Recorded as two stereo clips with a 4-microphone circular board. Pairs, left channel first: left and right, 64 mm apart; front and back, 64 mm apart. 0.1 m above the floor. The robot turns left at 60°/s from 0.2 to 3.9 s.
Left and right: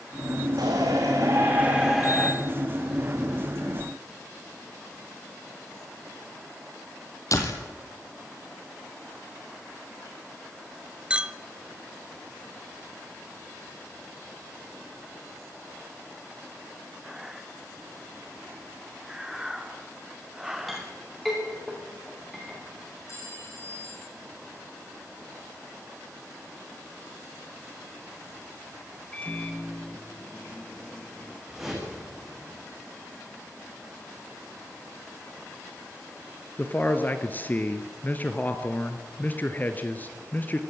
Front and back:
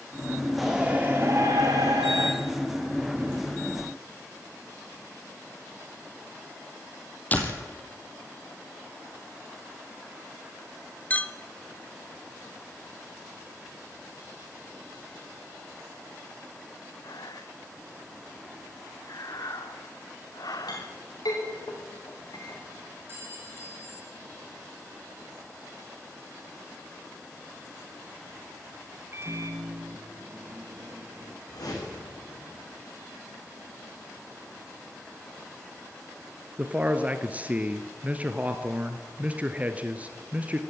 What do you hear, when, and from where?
0.6 s a shout: 90° right, 6 m; by 2.3 s 170° left, 6 m
7.3 s a door slam: 65° left, 3 m
11.1 s a clink: 30° right, 0.8 m
17.0 s breathing: 5° right, 1.9 m
20.7 s a clink: straight ahead, 8.5 m
23.1 s a clink: 130° left, 6 m
29.1 s a microwave: 155° left, 2 m
31.5 s a whoosh: 5° right, 7.5 m
36.6 s a man speaking: 130° left, 2 m